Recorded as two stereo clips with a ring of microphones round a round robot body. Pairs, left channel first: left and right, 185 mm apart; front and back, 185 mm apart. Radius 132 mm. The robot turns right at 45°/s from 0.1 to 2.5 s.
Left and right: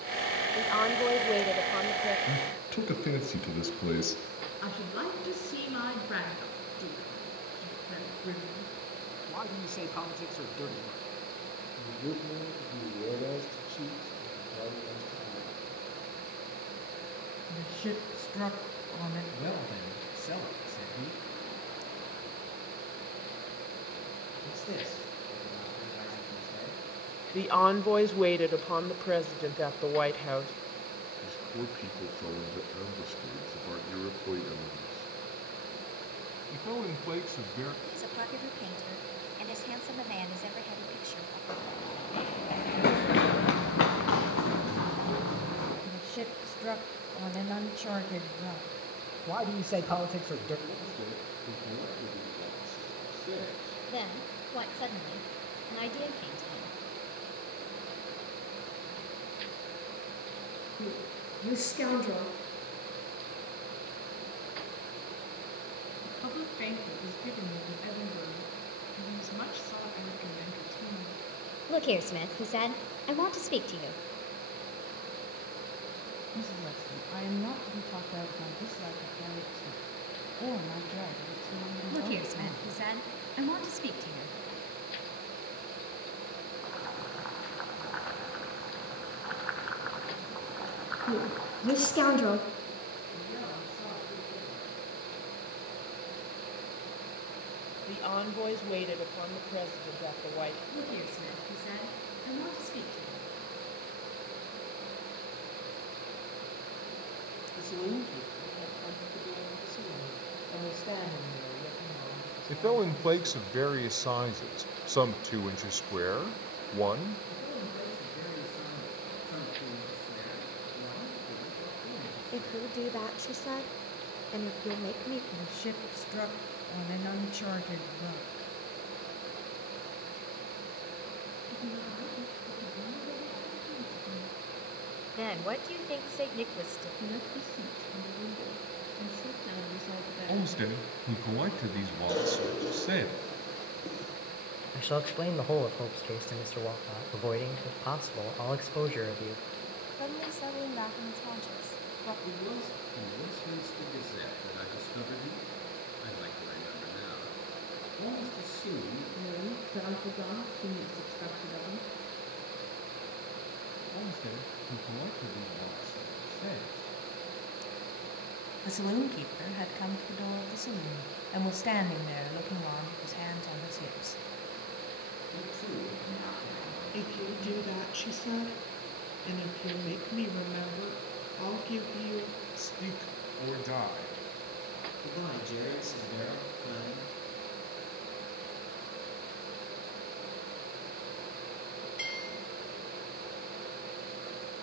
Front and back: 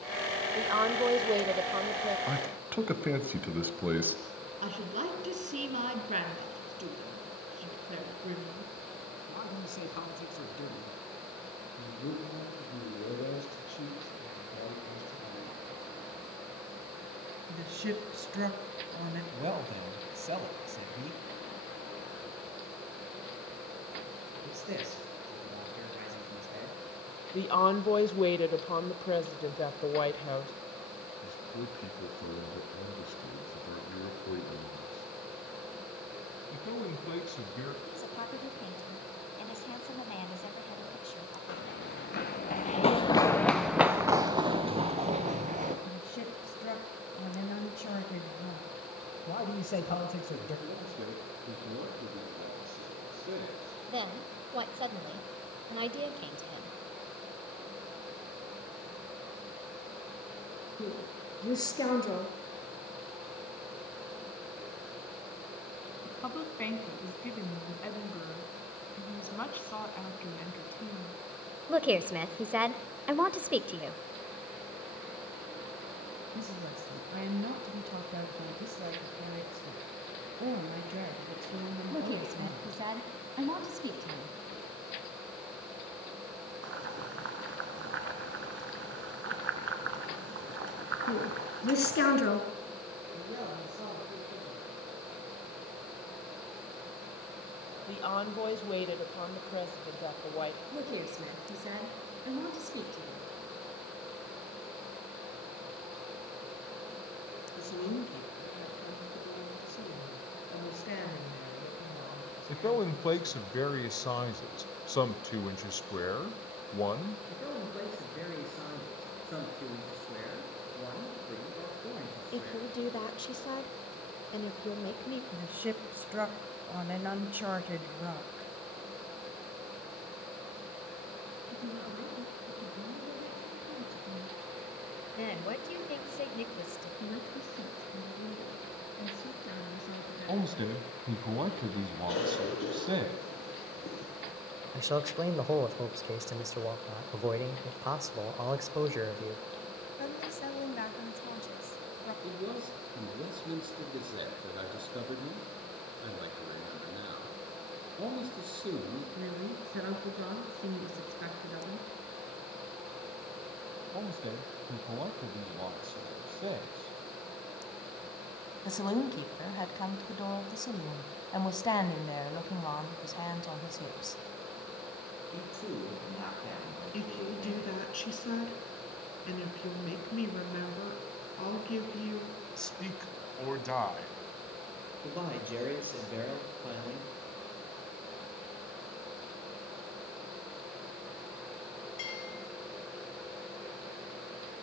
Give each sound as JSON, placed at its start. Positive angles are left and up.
{"t": 0.6, "sound": "a woman speaking", "azimuth_deg": 130, "distance_m": 0.9}
{"t": 2.3, "sound": "a man speaking", "azimuth_deg": 90, "distance_m": 1.8}
{"t": 4.6, "sound": "a woman speaking", "azimuth_deg": 130, "distance_m": 4.0}
{"t": 9.3, "sound": "a man speaking", "azimuth_deg": 5, "distance_m": 3.0}
{"t": 11.8, "sound": "a man speaking", "azimuth_deg": 25, "distance_m": 8.5}
{"t": 17.5, "sound": "a woman speaking", "azimuth_deg": 175, "distance_m": 2.5}
{"t": 19.3, "sound": "a man speaking", "azimuth_deg": 130, "distance_m": 2.5}
{"t": 24.4, "sound": "a man speaking", "azimuth_deg": 155, "distance_m": 6.0}
{"t": 27.3, "sound": "a woman speaking", "azimuth_deg": 10, "distance_m": 0.9}
{"t": 31.2, "sound": "a man speaking", "azimuth_deg": -5, "distance_m": 3.0}
{"t": 36.5, "sound": "a man speaking", "azimuth_deg": -10, "distance_m": 2.5}
{"t": 37.9, "sound": "a woman speaking", "azimuth_deg": -60, "distance_m": 2.0}
{"t": 41.5, "sound": "running footsteps", "azimuth_deg": 15, "distance_m": 3.0}
{"t": 45.9, "sound": "a woman speaking", "azimuth_deg": -5, "distance_m": 2.0}
{"t": 49.3, "sound": "a man speaking", "azimuth_deg": -10, "distance_m": 1.9}
{"t": 50.7, "sound": "a man speaking", "azimuth_deg": -140, "distance_m": 6.0}
{"t": 53.9, "sound": "a woman speaking", "azimuth_deg": 135, "distance_m": 1.8}
{"t": 60.8, "sound": "a woman speaking", "azimuth_deg": 70, "distance_m": 6.5}
{"t": 66.0, "sound": "a woman speaking", "azimuth_deg": 80, "distance_m": 3.5}
{"t": 71.7, "sound": "a woman speaking", "azimuth_deg": 105, "distance_m": 1.0}
{"t": 76.3, "sound": "a woman speaking", "azimuth_deg": 175, "distance_m": 1.6}
{"t": 81.9, "sound": "a woman speaking", "azimuth_deg": -110, "distance_m": 2.5}
{"t": 86.6, "sound": "boiling", "azimuth_deg": 180, "distance_m": 3.0}
{"t": 91.1, "sound": "a woman speaking", "azimuth_deg": 25, "distance_m": 5.0}
{"t": 93.1, "sound": "a man speaking", "azimuth_deg": 110, "distance_m": 6.5}
{"t": 97.9, "sound": "a woman speaking", "azimuth_deg": 50, "distance_m": 1.6}
{"t": 100.7, "sound": "a woman speaking", "azimuth_deg": 110, "distance_m": 6.0}
{"t": 107.6, "sound": "a woman speaking", "azimuth_deg": 25, "distance_m": 6.5}
{"t": 112.5, "sound": "a man speaking", "azimuth_deg": -45, "distance_m": 0.9}
{"t": 117.3, "sound": "a man speaking", "azimuth_deg": 85, "distance_m": 5.0}
{"t": 122.3, "sound": "a woman speaking", "azimuth_deg": 35, "distance_m": 1.0}
{"t": 125.3, "sound": "a woman speaking", "azimuth_deg": 100, "distance_m": 1.5}
{"t": 131.5, "sound": "a woman speaking", "azimuth_deg": -135, "distance_m": 6.0}
{"t": 135.2, "sound": "a woman speaking", "azimuth_deg": -5, "distance_m": 1.5}
{"t": 137.0, "sound": "a woman speaking", "azimuth_deg": -35, "distance_m": 3.0}
{"t": 140.3, "sound": "a man speaking", "azimuth_deg": -115, "distance_m": 1.8}
{"t": 142.1, "sound": "a cough", "azimuth_deg": 20, "distance_m": 7.5}
{"t": 144.7, "sound": "a man speaking", "azimuth_deg": 155, "distance_m": 1.2}
{"t": 150.0, "sound": "a woman speaking", "azimuth_deg": 30, "distance_m": 1.9}
{"t": 152.2, "sound": "a man speaking", "azimuth_deg": 115, "distance_m": 5.0}
{"t": 159.2, "sound": "a woman speaking", "azimuth_deg": -165, "distance_m": 4.0}
{"t": 163.9, "sound": "a man speaking", "azimuth_deg": 125, "distance_m": 1.6}
{"t": 168.7, "sound": "a woman speaking", "azimuth_deg": 65, "distance_m": 2.0}
{"t": 175.3, "sound": "a man speaking", "azimuth_deg": 80, "distance_m": 9.0}
{"t": 176.9, "sound": "a woman speaking", "azimuth_deg": 45, "distance_m": 4.5}
{"t": 182.6, "sound": "a man speaking", "azimuth_deg": 85, "distance_m": 2.5}
{"t": 185.0, "sound": "a man speaking", "azimuth_deg": 100, "distance_m": 6.5}
{"t": 192.0, "sound": "a bell", "azimuth_deg": -5, "distance_m": 4.5}